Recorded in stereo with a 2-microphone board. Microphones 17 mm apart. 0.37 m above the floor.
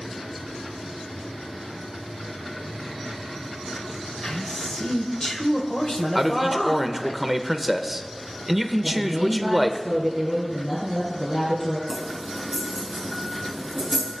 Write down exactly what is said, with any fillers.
I see two horsemen. Out of each orange will come a princess, and you can choose which you like.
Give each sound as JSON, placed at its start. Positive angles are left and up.
{"t": 4.2, "sound": "a man speaking", "side_deg": 40, "distance_m": 1.8}
{"t": 6.2, "sound": "a man speaking", "side_deg": -15, "distance_m": 0.8}
{"t": 8.8, "sound": "a woman speaking", "side_deg": -55, "distance_m": 4.0}
{"t": 11.9, "sound": "keys jangling", "side_deg": 10, "distance_m": 2.5}